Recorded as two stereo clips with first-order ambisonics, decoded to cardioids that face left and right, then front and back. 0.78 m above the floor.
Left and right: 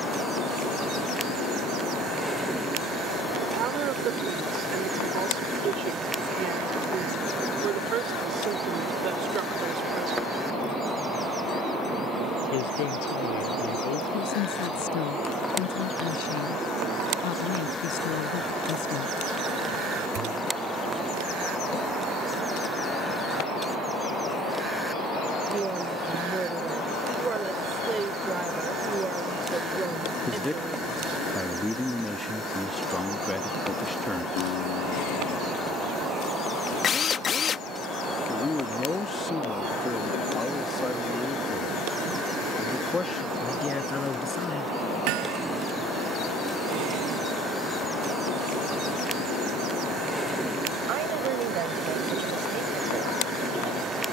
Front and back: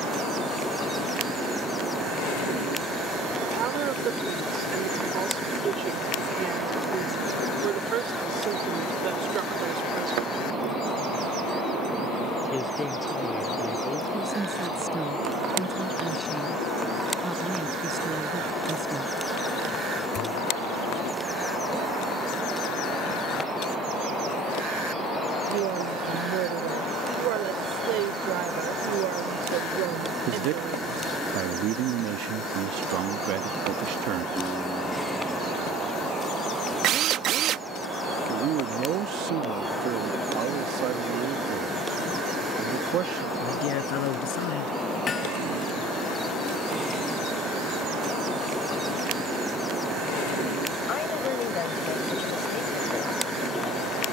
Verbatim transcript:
Power of the Beast and its compulsive fishing and were the first symptoms that struck Vice President. His dainty He sat still, content and ashamed. At length he still looked and smoked. You are not a murderer. You are like a slave driver. You are the Roman. His victory, by leading the nation through a strong, dreaded Popish turn. We would no sooner fill our side of the river. The question. My dear fellow, decide.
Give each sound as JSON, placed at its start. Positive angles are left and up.
{"t": 3.4, "sound": "a woman speaking", "azimuth_deg": -135}
{"t": 10.2, "sound": "a thud", "azimuth_deg": -175}
{"t": 12.5, "sound": "a man speaking", "azimuth_deg": 75}
{"t": 14.1, "sound": "a woman speaking", "azimuth_deg": 100}
{"t": 20.1, "sound": "a pop", "azimuth_deg": -55}
{"t": 25.5, "sound": "a woman speaking", "azimuth_deg": -165}
{"t": 30.3, "sound": "a man speaking", "azimuth_deg": 175}
{"t": 34.4, "sound": "a guitar", "azimuth_deg": 90}
{"t": 36.8, "sound": "a drill", "azimuth_deg": 145}
{"t": 38.3, "sound": "a man speaking", "azimuth_deg": 160}
{"t": 43.4, "sound": "a man speaking", "azimuth_deg": 20}
{"t": 45.1, "sound": "hammering", "azimuth_deg": -70}
{"t": 50.9, "sound": "a woman speaking", "azimuth_deg": -55}